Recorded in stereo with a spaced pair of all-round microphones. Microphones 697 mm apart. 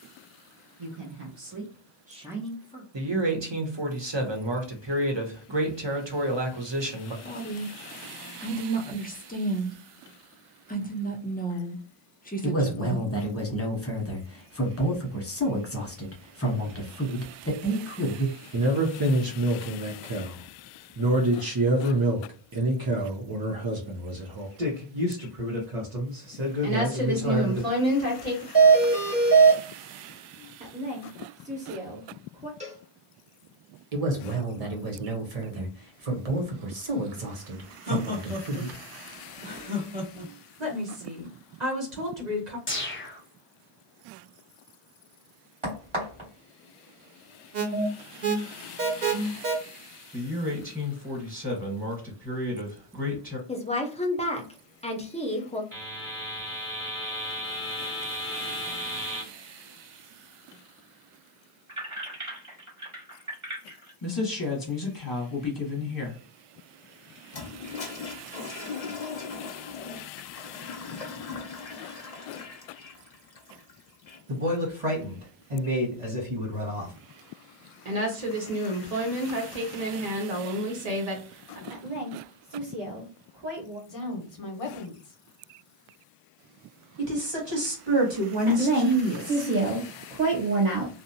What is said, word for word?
You can have sleep shining for... The year eighteen forty-seven marked a period of great territorial acquisition, but... Daddy, I did not understand. I did not know. She said it was well that it was no further, for both were so exhausted from want of food that they could... She never finished milking that cow, nor did she ever milk any cow when her husband was at home. Dick, used to primitive customs, said good. And as to this new employment, I've taken... At length, Susio, what? It was well that it was no further, for both were so exhausted from want of food. Let me see. I was told to read cop... The year eighteen forty-seven marked a period of great terror. His wife hung back, and he... Missus Shadsme's cow will be given here. The boy looked frightened and made as if he would run off. And as to this new employment I've taken in hand, I'll only say that... At length, Susio quite wore down to my weapons. It is such a spur to one's genius. Susio, quite worn out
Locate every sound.
0.8 s a woman speaking: 40° right (ahead or behind), 0.8 m; by 2.8 s 10° left (ahead or behind), 0.7 m
2.9 s a man speaking: 40° right (ahead or behind), 0.7 m
7.2 s a woman speaking: 15° left (ahead or behind), 0.5 m
12.4 s a man speaking: 20° left (ahead or behind), 0.9 m
18.5 s a man speaking: 35° right (ahead or behind), 0.5 m
24.6 s a man speaking: 65° right (ahead or behind), 1.0 m
26.6 s a woman speaking: 60° right (ahead or behind), 1.4 m
28.5 s a doorbell: 30° right (ahead or behind), 1.4 m
30.6 s a woman speaking: 10° right (ahead or behind), 0.8 m
32.6 s a cowbell: 10° right (ahead or behind), 0.7 m
33.9 s a man speaking: 60° right (ahead or behind), 0.9 m
37.9 s laughter: 55° right (ahead or behind), 1.5 m
40.6 s a woman speaking: 70° right (ahead or behind), 1.3 m
42.7 s a whoosh: 20° left (ahead or behind), 0.6 m
45.6 s a crack: 45° right (ahead or behind), 1.6 m
47.5 s an alarm: 80° right, 0.8 m
50.1 s a man speaking: centre (ahead or behind), 1.1 m
53.5 s a woman speaking: 10° left (ahead or behind), 0.6 m
55.7 s a buzzer: 50° right (ahead or behind), 1.7 m
61.7 s keys jangling: 45° right (ahead or behind), 1.3 m
64.0 s a woman speaking: 30° left (ahead or behind), 0.8 m
67.3 s a toilet flushing: 60° left (ahead or behind), 0.7 m
74.3 s a man speaking: 70° right (ahead or behind), 1.6 m
77.8 s a woman speaking: 65° right (ahead or behind), 1.0 m
81.7 s a woman speaking: 35° right (ahead or behind), 1.3 m
83.9 s a woman speaking: 55° left (ahead or behind), 0.8 m
87.0 s a woman speaking: 40° right (ahead or behind), 1.0 m
88.5 s a woman speaking: 80° right, 1.1 m